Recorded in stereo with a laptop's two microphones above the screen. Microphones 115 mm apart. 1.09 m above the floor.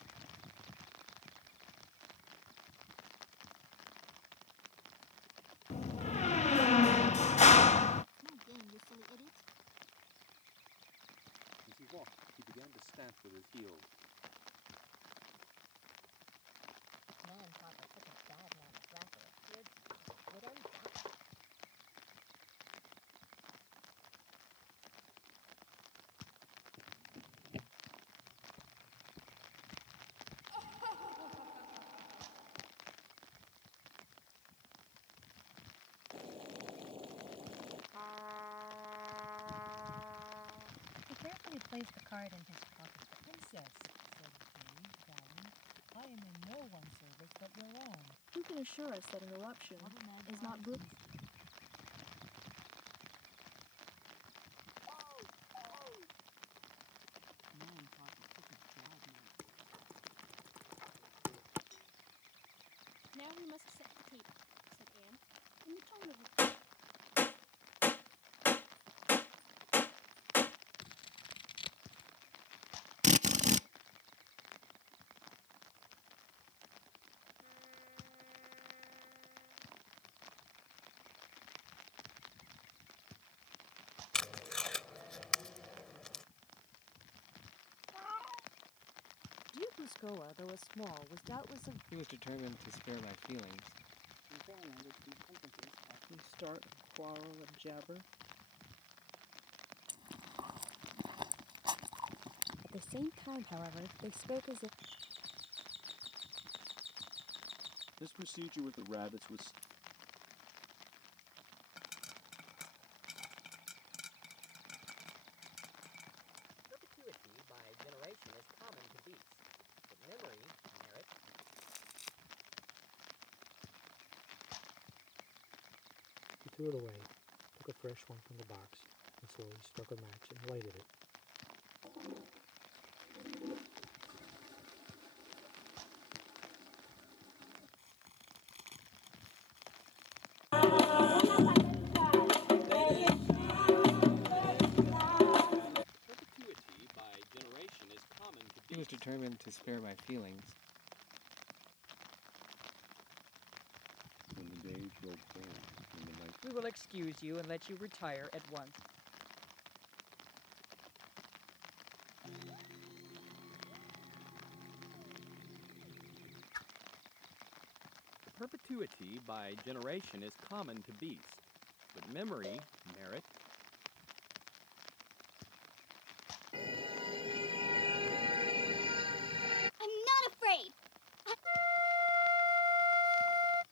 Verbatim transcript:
As he walked, he began to stamp with his heels. Man taught by such a bad man as Raphael appeared to be as good as that. He carefully placed the card in his pocket. Princess, said he, bowing, I am in no one's service but your own. Who can assure us that an eruption is not good? Man taught me such a bad man. Now we must set the table, said Anne, in the tone of a Goa, though a small, was doubtless a... He was determined to spare my feelings. In foreign language, these sentences often start a quarrel and jabber. At the same time, however, they spoke as if... This procedure with the rabbits was... Perpetuity by generation is common to beasts. Memory, merit. He threw it away, took a fresh one from the box, and slowly struck a match and lighted it. Perpetuity by generation is common to be. He was determined to spare my feelings. When the day shall fall, when the night... We will excuse you and let you retire at once. Perpetuity by generation is common to beasts, but memory, merit,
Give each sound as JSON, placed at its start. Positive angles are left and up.
{"t": 5.7, "sound": "a door slam", "side_deg": 70}
{"t": 8.1, "sound": "a woman speaking", "side_deg": -35}
{"t": 11.7, "sound": "a man speaking", "side_deg": -50}
{"t": 17.2, "sound": "a woman speaking", "side_deg": -30}
{"t": 19.9, "sound": "knocking", "side_deg": -45}
{"t": 26.8, "sound": "a drawer", "side_deg": -50}
{"t": 28.2, "sound": "footsteps", "side_deg": 50}
{"t": 30.5, "sound": "laughter", "side_deg": -80}
{"t": 36.1, "sound": "boiling", "side_deg": -50}
{"t": 37.9, "sound": "a trumpet", "side_deg": -20}
{"t": 41.1, "sound": "a woman speaking", "side_deg": -10}
{"t": 43.3, "sound": "a woman speaking", "side_deg": 80}
{"t": 48.4, "sound": "a woman speaking", "side_deg": -15}
{"t": 49.8, "sound": "a woman speaking", "side_deg": 45}
{"t": 54.9, "sound": "a bird", "side_deg": -15}
{"t": 57.5, "sound": "a woman speaking", "side_deg": -75}
{"t": 59.4, "sound": "typing on a keyboard", "side_deg": -20}
{"t": 61.7, "sound": "a cowbell", "side_deg": 90}
{"t": 63.1, "sound": "a woman speaking", "side_deg": -55}
{"t": 66.4, "sound": "a gunshot", "side_deg": 20}
{"t": 70.8, "sound": "scissors", "side_deg": 45}
{"t": 73.0, "sound": "a drill", "side_deg": -80}
{"t": 77.4, "sound": "a trumpet", "side_deg": -80}
{"t": 84.1, "sound": "tape being pulled", "side_deg": 5}
{"t": 87.9, "sound": "a cat meowing", "side_deg": -10}
{"t": 89.5, "sound": "a woman speaking", "side_deg": 35}
{"t": 91.9, "sound": "a man speaking", "side_deg": 70}
{"t": 94.3, "sound": "a man speaking", "side_deg": -45}
{"t": 96.1, "sound": "a woman speaking", "side_deg": -60}
{"t": 99.9, "sound": "chewing", "side_deg": -40}
{"t": 102.6, "sound": "a woman speaking", "side_deg": -40}
{"t": 104.8, "sound": "a doorbell", "side_deg": -55}
{"t": 108.0, "sound": "a man speaking", "side_deg": -40}
{"t": 109.6, "sound": "scissors", "side_deg": 70}
{"t": 111.8, "sound": "a pop", "side_deg": -5}
{"t": 116.6, "sound": "a man speaking", "side_deg": -25}
{"t": 121.4, "sound": "crushing", "side_deg": 0}
{"t": 126.5, "sound": "a man speaking", "side_deg": 10}
{"t": 131.8, "sound": "a toilet flushing", "side_deg": -40}
{"t": 137.8, "sound": "a crack", "side_deg": -65}
{"t": 140.5, "sound": "singing", "side_deg": 55}
{"t": 145.9, "sound": "a man speaking", "side_deg": 80}
{"t": 148.7, "sound": "a man speaking", "side_deg": 75}
{"t": 154.4, "sound": "a man speaking", "side_deg": -80}
{"t": 156.4, "sound": "a woman speaking", "side_deg": 5}
{"t": 162.2, "sound": "a clap", "side_deg": -55}
{"t": 166.5, "sound": "a whoosh", "side_deg": 40}
{"t": 168.3, "sound": "a man speaking", "side_deg": -15}
{"t": 172.4, "sound": "a cowbell", "side_deg": -55}
{"t": 176.5, "sound": "a car horn", "side_deg": -45}
{"t": 179.8, "sound": "a shout", "side_deg": 50}
{"t": 181.4, "sound": "a flute", "side_deg": -35}